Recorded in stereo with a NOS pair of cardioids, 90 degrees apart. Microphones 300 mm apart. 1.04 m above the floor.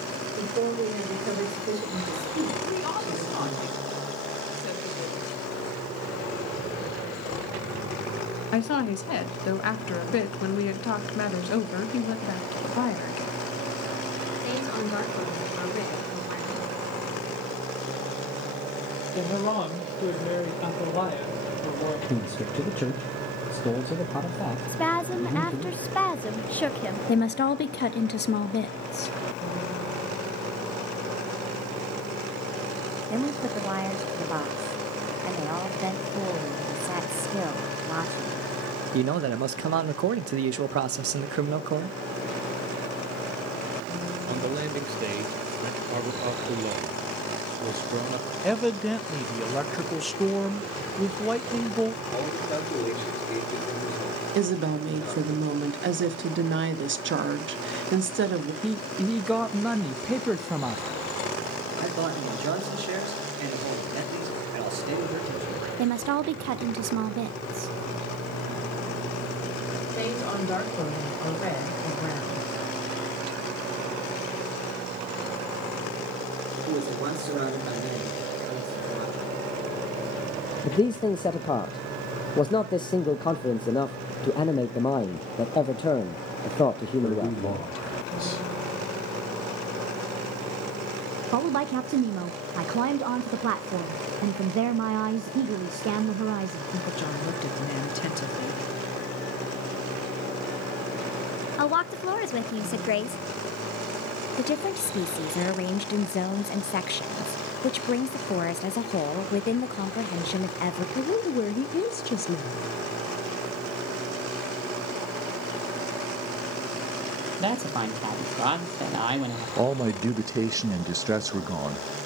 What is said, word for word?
Before we had recovered sufficiently to speak, we all responded. I saw his head, though after a bit, when we had talked matters over, he went back to the fire again. Stains on dark clothing are red on my hand. In Haran, who had married Athaliah, the Lord, he stripped to the church, stole to the pot of fat. Spasm after spasm shook him. They must all be cut into small bits. Then we put the wires to the box, and they all bent forward and sat still, watching. You know that it must come on according to the usual process in the criminal court. On the landing stage, went Arbuthnot below. Was thrown up evidently the electrical storm with lightning bolt. All calculations gave different results. Isabel made for the moment as if to deny this charge. Instead of he, he got money papered from us. I bought him Johnson shares and a whole Bentleys, and I'll stay with her till. They must all be cut into small bits. Stains on dark clothing are red or brown. Who was at once surrounded by many. But these things set apart, was not this single confidence enough to animate the mind that ever turned a thought to human welfare? Followed by Captain Nemo, I climbed onto the platform, and from there my eyes eagerly scanned the horizon. Uncle John looked at the man attentively. I'll walk the floors with you, said Grace. The different species are arranged in zones and sections, which brings the forest as a whole within the comprehension of every... I wonder where he is just now. That's a fine cat, Scott, said I when I... All my dubitation and distress were gone.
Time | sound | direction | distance
0.4 | a woman speaking | 40° right | 4 m
2.6 | a woman speaking | 65° left | 1.9 m
8.5 | a woman speaking | 55° left | 1.3 m
14.4 | a woman speaking | 60° left | 3.5 m
19.1 | a woman speaking | 25° left | 2 m
22.1 | a man speaking | 5° left | 1.2 m
24.7 | a woman speaking | 5° left | 0.6 m
27.1 | a woman speaking | 35° left | 0.9 m
33.1 | a woman speaking | 10° right | 1.1 m
38.9 | a man speaking | 55° right | 0.7 m
44.3 | a man speaking | 30° right | 1.0 m
48.4 | a man speaking | straight ahead | 0.8 m
52.1 | a man speaking | 15° left | 5 m
54.4 | a woman speaking | 40° right | 1.2 m
58.6 | a man speaking | straight ahead | 0.6 m
61.8 | a man speaking | 65° right | 2 m
65.8 | a woman speaking | 65° right | 0.6 m
69.9 | a woman speaking | 10° left | 5 m
76.7 | a man speaking | 45° right | 3 m
80.6 | a man speaking | 15° left | 0.5 m
87.0 | a man speaking | 15° left | 3.5 m
91.3 | a woman speaking | 65° right | 0.7 m
96.7 | a woman speaking | 45° left | 1.0 m
101.6 | a woman speaking | 45° left | 0.6 m
104.4 | a woman speaking | 35° left | 0.6 m
111.0 | a woman speaking | 35° left | 0.8 m
117.4 | a man speaking | 20° right | 1.7 m
119.6 | a man speaking | 10° right | 0.6 m